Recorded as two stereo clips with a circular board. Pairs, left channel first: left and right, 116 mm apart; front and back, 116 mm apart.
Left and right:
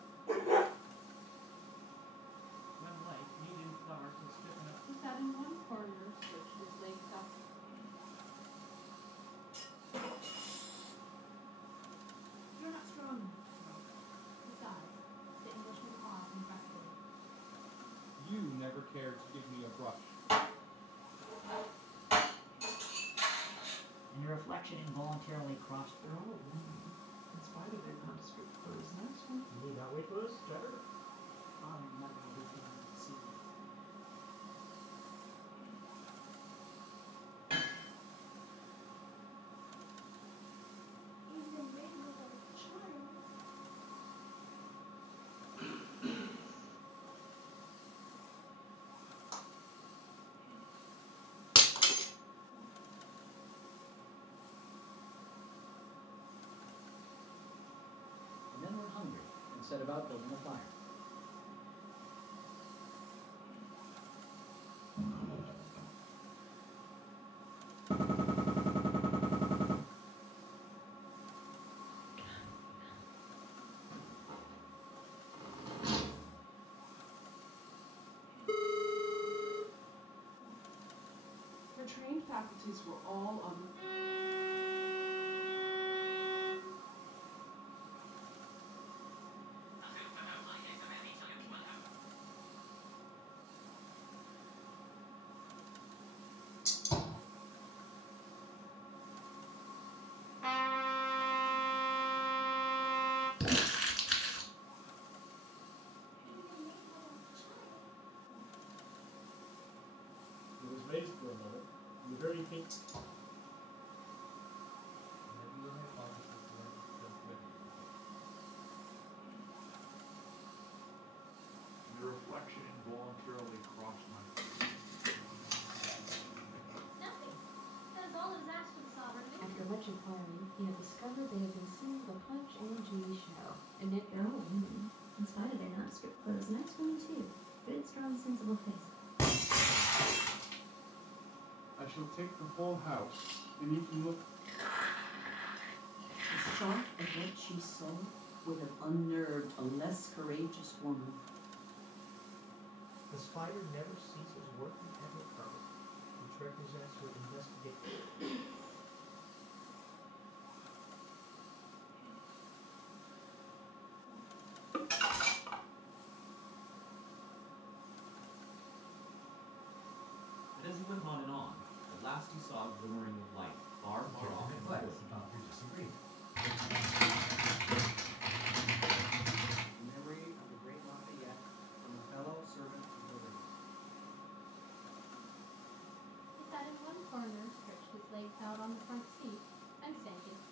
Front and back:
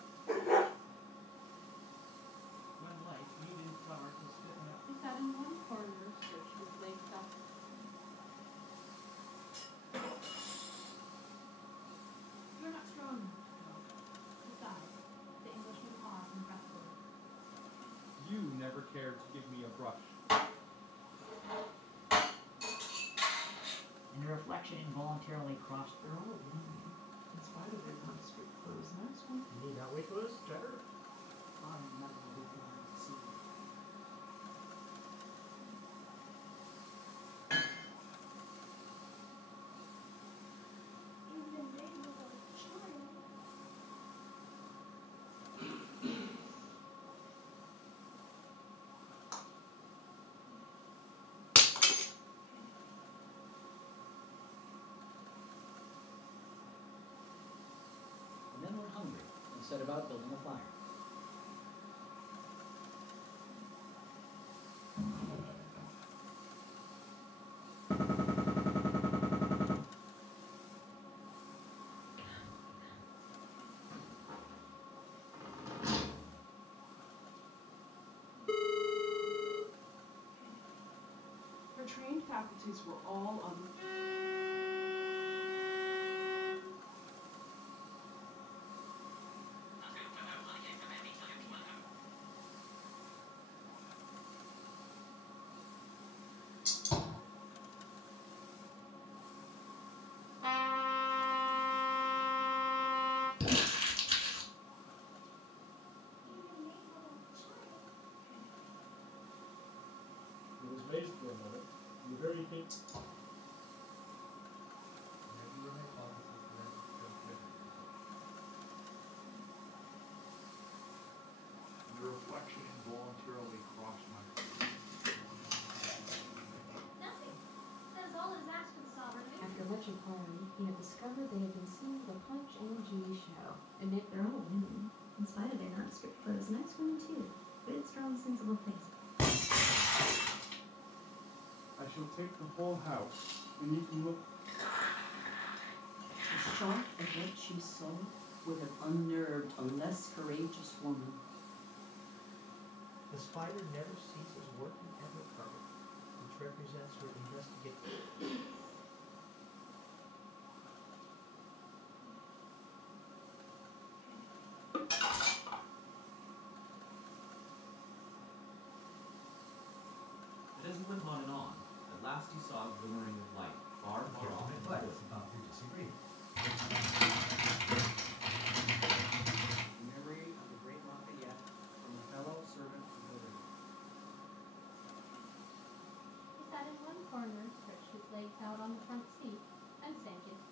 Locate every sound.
0.3 s a dog barking: 95° right, 1.4 m
2.8 s a man speaking: 45° right, 1.8 m
4.9 s a woman speaking: 125° left, 1.0 m
6.2 s a snare drum: 45° right, 0.9 m
9.5 s a clunk: 100° right, 1.6 m
12.6 s a woman speaking: 70° right, 2 m
18.2 s a man speaking: 110° right, 1.8 m
20.3 s dishes clattering: 95° right, 1.9 m
24.1 s a man speaking: 120° left, 1.3 m
26.0 s a woman speaking: 25° right, 1.6 m
29.5 s a man speaking: 85° left, 1.0 m
31.6 s a man speaking: straight ahead, 1.2 m
37.5 s hammering: 60° right, 1.8 m
41.3 s a woman speaking: 50° right, 1.1 m
45.5 s throat clearing: 175° left, 0.9 m
49.3 s a clap: 100° right, 1.5 m
51.5 s breaking glass: 70° left, 0.7 m
58.5 s a man speaking: 115° right, 1.0 m
65.0 s a drawer: 90° right, 1.9 m
67.9 s a gunshot: 65° right, 1.1 m
71.9 s whispering: 20° right, 1.9 m
73.9 s a rattle: 120° right, 0.6 m
78.5 s a phone ringing: 75° left, 0.6 m
81.8 s a woman speaking: 95° right, 1.8 m
83.8 s a violin: 40° right, 1.0 m
89.8 s whispering: 85° right, 1.6 m
96.7 s a gunshot: 55° left, 1.0 m
100.4 s a trumpet: 170° right, 1.1 m
103.4 s crumpling: straight behind, 1.1 m
106.2 s a woman speaking: 45° right, 2 m
110.6 s a man speaking: 170° right, 1.7 m
112.7 s a gunshot: 20° left, 1.0 m
115.3 s a man speaking: 95° right, 1.9 m
121.8 s a man speaking: 105° right, 1.3 m
124.4 s chewing: 135° right, 1.1 m
127.0 s a woman speaking: 60° right, 2 m
129.4 s a woman speaking: 25° right, 1.1 m
134.1 s a woman speaking: 105° right, 1.6 m
139.2 s breaking glass: 55° left, 0.7 m
141.8 s a man speaking: 175° left, 1.6 m
143.1 s a crack: 25° right, 0.8 m
146.3 s a woman speaking: 70° right, 1.3 m
153.1 s a man speaking: 85° left, 1.2 m
157.8 s throat clearing: 25° right, 1.2 m
164.7 s crumpling: 15° left, 0.6 m
170.6 s a man speaking: 60° right, 1.9 m
174.0 s a man speaking: 90° right, 2.5 m
176.4 s typing on a keyboard: 160° right, 0.9 m
179.7 s a man speaking: 45° right, 1.2 m
186.4 s a woman speaking: 35° right, 1.4 m